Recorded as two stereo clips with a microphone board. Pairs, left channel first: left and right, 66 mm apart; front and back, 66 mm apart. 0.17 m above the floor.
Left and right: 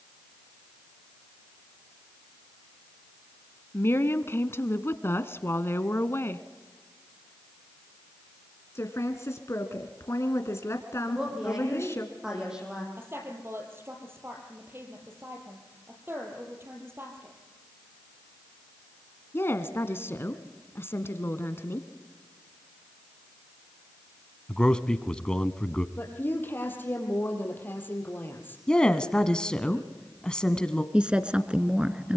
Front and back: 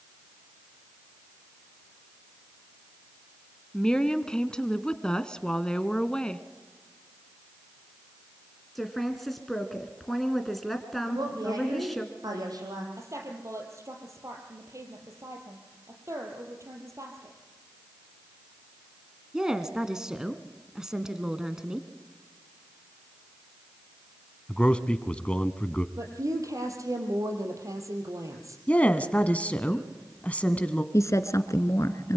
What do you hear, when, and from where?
3.7 s a woman speaking: 75° left, 1.3 m
8.8 s a woman speaking: 90° left, 2 m
11.0 s a woman speaking: 170° right, 8.5 m
13.0 s a woman speaking: 140° right, 5.5 m
19.3 s a woman speaking: 105° left, 1.5 m
24.5 s a man speaking: 40° left, 1.1 m
26.0 s a woman speaking: 150° left, 5 m
28.7 s a woman speaking: 35° left, 1.4 m
30.9 s a woman speaking: 20° right, 1.7 m